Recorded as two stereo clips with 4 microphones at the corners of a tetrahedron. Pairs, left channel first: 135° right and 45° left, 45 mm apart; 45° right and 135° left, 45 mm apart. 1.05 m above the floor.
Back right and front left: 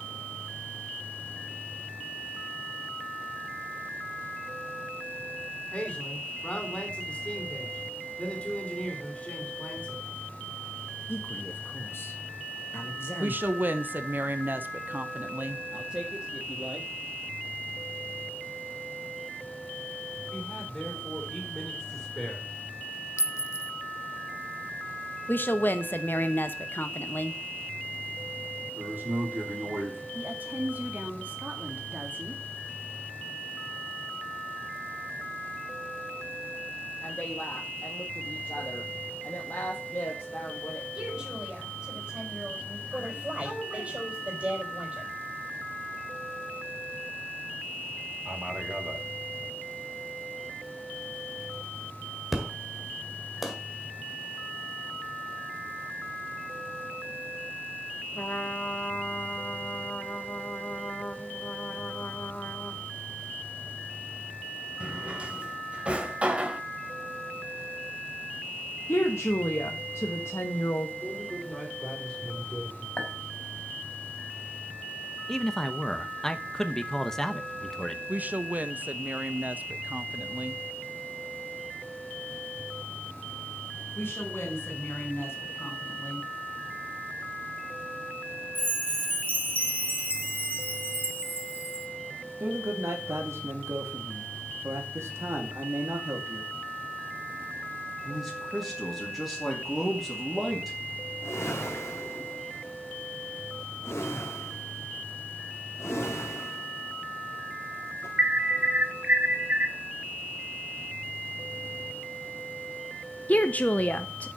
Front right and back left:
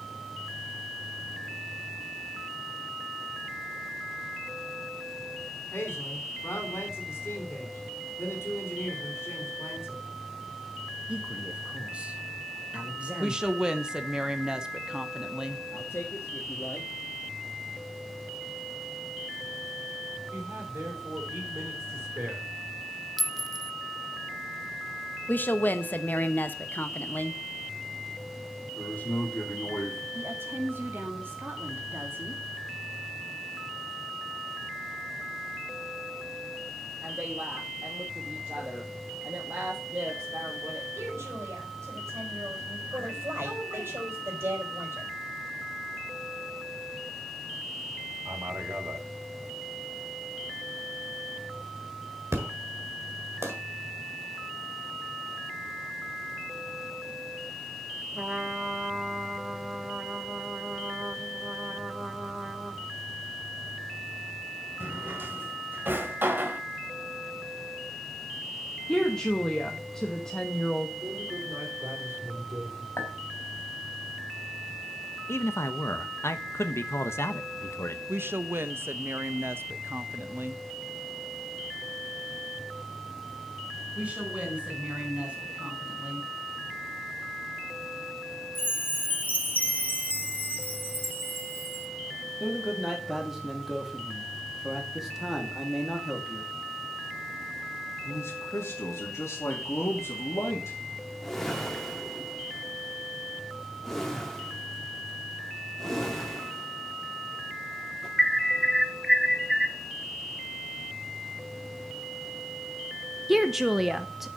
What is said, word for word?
Occasionally, Brown glanced at the steam gauge. Then the two engineers would exchange glances. Equally, of course. Alexander. We shall win, said Miriam Nesbit confidently. I'll take it if you like. We have therefore eight minutes to spare. We shall win, said Miriam Nesbit confidently. There is no getting away from He attends you down to Scotland, does he? And they laughed and looked at each other, and at last Bibbs found what it... Dear Julia, to the ten-year-old, for their flight, they chose the dead of winter. Amargada. Dear Julia, to the ten-year-old. Even if I were, I couldn't be called a savage, retorted. We shall win, said Miriam Nesbit confidently. We shall win, said Miriam Nesbit confidently. Hear the good night goddess men go from me, for at this time I may not help you. These crystals are just like globes of light. Dear Julia,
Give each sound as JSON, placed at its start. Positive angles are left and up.
{"t": 5.7, "sound": "a man speaking", "azimuth_deg": -75, "distance_m": 3.5}
{"t": 11.1, "sound": "a man speaking", "azimuth_deg": -165, "distance_m": 1.8}
{"t": 13.2, "sound": "a woman speaking", "azimuth_deg": 65, "distance_m": 0.8}
{"t": 15.7, "sound": "a man speaking", "azimuth_deg": -25, "distance_m": 1.4}
{"t": 20.3, "sound": "a man speaking", "azimuth_deg": 145, "distance_m": 3.5}
{"t": 23.2, "sound": "a clink", "azimuth_deg": -140, "distance_m": 0.6}
{"t": 25.3, "sound": "a woman speaking", "azimuth_deg": -95, "distance_m": 0.9}
{"t": 28.8, "sound": "a man speaking", "azimuth_deg": 5, "distance_m": 3.0}
{"t": 30.1, "sound": "a woman speaking", "azimuth_deg": 95, "distance_m": 2.0}
{"t": 37.0, "sound": "a woman speaking", "azimuth_deg": 175, "distance_m": 1.6}
{"t": 41.0, "sound": "a woman speaking", "azimuth_deg": 115, "distance_m": 4.0}
{"t": 42.9, "sound": "a woman speaking", "azimuth_deg": 110, "distance_m": 4.5}
{"t": 48.2, "sound": "a man speaking", "azimuth_deg": 115, "distance_m": 1.8}
{"t": 52.3, "sound": "an explosion", "azimuth_deg": 130, "distance_m": 1.8}
{"t": 58.1, "sound": "a trumpet", "azimuth_deg": -170, "distance_m": 0.7}
{"t": 64.8, "sound": "a drawer", "azimuth_deg": 105, "distance_m": 1.3}
{"t": 68.9, "sound": "a woman speaking", "azimuth_deg": -125, "distance_m": 1.0}
{"t": 71.0, "sound": "a man speaking", "azimuth_deg": 155, "distance_m": 3.5}
{"t": 73.0, "sound": "a clink", "azimuth_deg": -70, "distance_m": 3.5}
{"t": 75.3, "sound": "a man speaking", "azimuth_deg": -55, "distance_m": 0.9}
{"t": 78.1, "sound": "a woman speaking", "azimuth_deg": 100, "distance_m": 0.6}
{"t": 84.0, "sound": "a woman speaking", "azimuth_deg": -165, "distance_m": 3.5}
{"t": 88.5, "sound": "a chime", "azimuth_deg": 0, "distance_m": 2.5}
{"t": 92.4, "sound": "a man speaking", "azimuth_deg": 50, "distance_m": 2.5}
{"t": 98.0, "sound": "a man speaking", "azimuth_deg": -50, "distance_m": 2.0}
{"t": 101.2, "sound": "a whoosh", "azimuth_deg": -130, "distance_m": 1.7}
{"t": 108.2, "sound": "an alarm", "azimuth_deg": 45, "distance_m": 0.9}
{"t": 113.3, "sound": "a woman speaking", "azimuth_deg": -150, "distance_m": 0.6}